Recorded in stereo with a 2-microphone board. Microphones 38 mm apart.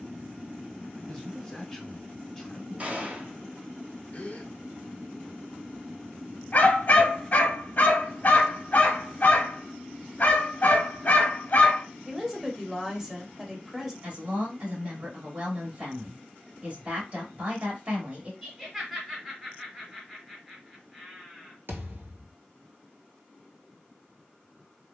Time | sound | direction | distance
1.1 | a man speaking | 10° left (ahead or behind) | 1.2 m
2.8 | a gunshot | 35° right (ahead or behind) | 1.7 m
4.1 | a gasp | 45° left (ahead or behind) | 1.0 m
6.5 | a dog barking | 50° left (ahead or behind) | 0.8 m
12.1 | a woman speaking | 15° right (ahead or behind) | 1.0 m
14.0 | a woman speaking | 35° right (ahead or behind) | 1.6 m
18.4 | laughter | 5° right (ahead or behind) | 1.3 m
21.7 | a thud | 85° right | 1.1 m